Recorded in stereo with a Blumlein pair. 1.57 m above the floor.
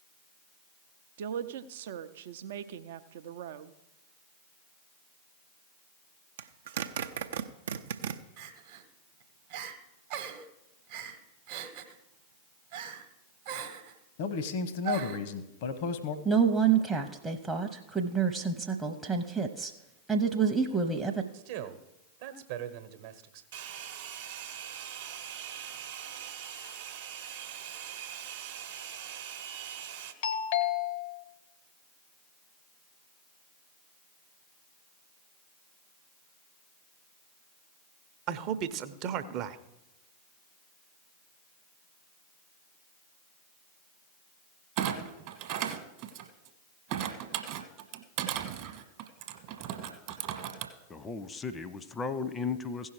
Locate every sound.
1.2 s a woman speaking: 55° right, 0.6 m
6.4 s a zipper: 60° right, 0.6 m
8.4 s crying: 50° right, 1.2 m
14.2 s a man speaking: 50° left, 0.9 m
16.2 s a woman speaking: 10° right, 0.8 m
21.3 s a man speaking: 50° right, 1.1 m
23.5 s a hair dryer: 55° right, 1.2 m
30.2 s a doorbell: 55° left, 0.8 m
38.3 s a man speaking: 40° right, 0.8 m
44.8 s a clunk: 45° right, 1.3 m
50.9 s a man speaking: 15° left, 0.7 m